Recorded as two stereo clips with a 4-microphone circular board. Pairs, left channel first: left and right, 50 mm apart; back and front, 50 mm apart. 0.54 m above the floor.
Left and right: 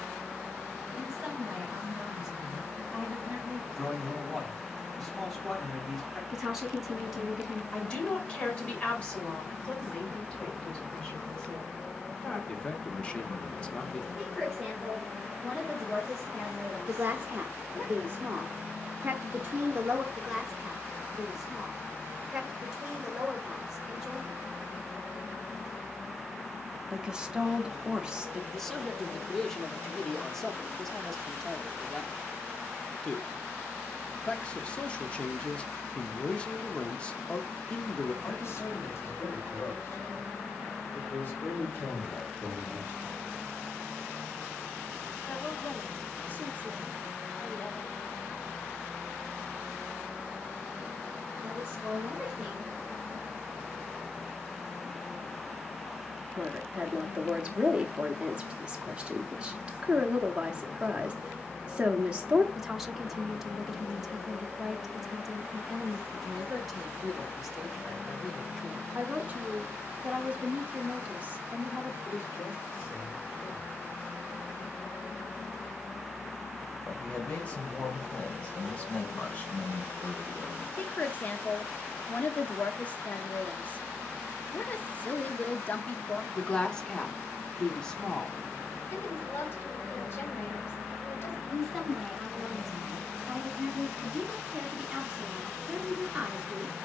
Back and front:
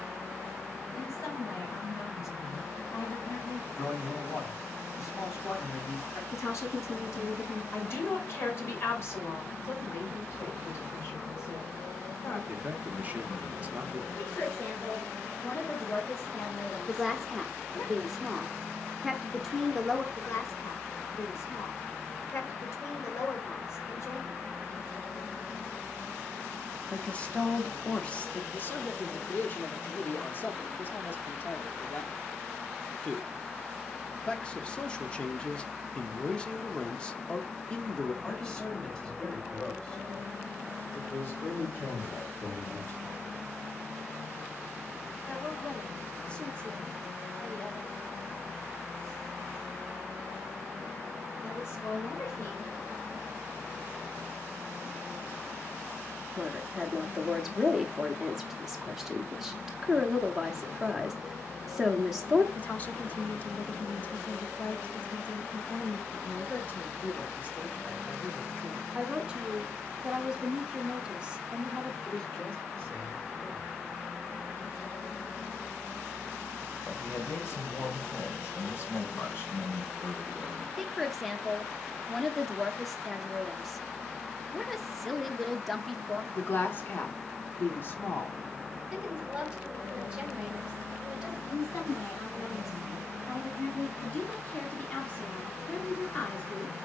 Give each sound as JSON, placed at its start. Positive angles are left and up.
{"t": 0.9, "sound": "a woman speaking", "azimuth_deg": -165, "distance_m": 3.5}
{"t": 3.8, "sound": "a man speaking", "azimuth_deg": 180, "distance_m": 3.5}
{"t": 6.3, "sound": "a woman speaking", "azimuth_deg": -170, "distance_m": 3.5}
{"t": 7.7, "sound": "a woman speaking", "azimuth_deg": 155, "distance_m": 2.5}
{"t": 9.6, "sound": "a woman speaking", "azimuth_deg": 170, "distance_m": 3.0}
{"t": 12.5, "sound": "a man speaking", "azimuth_deg": 35, "distance_m": 0.9}
{"t": 14.2, "sound": "a woman speaking", "azimuth_deg": -175, "distance_m": 2.0}
{"t": 16.9, "sound": "a woman speaking", "azimuth_deg": -95, "distance_m": 0.9}
{"t": 20.1, "sound": "a woman speaking", "azimuth_deg": -165, "distance_m": 1.9}
{"t": 26.9, "sound": "a woman speaking", "azimuth_deg": -150, "distance_m": 0.9}
{"t": 28.5, "sound": "a man speaking", "azimuth_deg": 170, "distance_m": 0.9}
{"t": 33.0, "sound": "a man speaking", "azimuth_deg": 130, "distance_m": 0.7}
{"t": 38.2, "sound": "a man speaking", "azimuth_deg": 105, "distance_m": 2.5}
{"t": 40.9, "sound": "a man speaking", "azimuth_deg": 140, "distance_m": 2.5}
{"t": 45.3, "sound": "a woman speaking", "azimuth_deg": 120, "distance_m": 1.2}
{"t": 51.4, "sound": "a woman speaking", "azimuth_deg": -155, "distance_m": 3.0}
{"t": 56.4, "sound": "a woman speaking", "azimuth_deg": -75, "distance_m": 0.7}
{"t": 62.5, "sound": "a woman speaking", "azimuth_deg": -170, "distance_m": 0.7}
{"t": 66.1, "sound": "a man speaking", "azimuth_deg": -175, "distance_m": 1.5}
{"t": 69.0, "sound": "a woman speaking", "azimuth_deg": -60, "distance_m": 0.7}
{"t": 72.0, "sound": "a man speaking", "azimuth_deg": 110, "distance_m": 3.0}
{"t": 76.8, "sound": "a man speaking", "azimuth_deg": 150, "distance_m": 2.0}
{"t": 80.8, "sound": "a woman speaking", "azimuth_deg": 90, "distance_m": 0.7}
{"t": 86.3, "sound": "a woman speaking", "azimuth_deg": 155, "distance_m": 1.2}
{"t": 88.9, "sound": "a woman speaking", "azimuth_deg": 65, "distance_m": 1.8}
{"t": 91.5, "sound": "a woman speaking", "azimuth_deg": 180, "distance_m": 2.5}
{"t": 94.0, "sound": "a woman speaking", "azimuth_deg": -140, "distance_m": 1.0}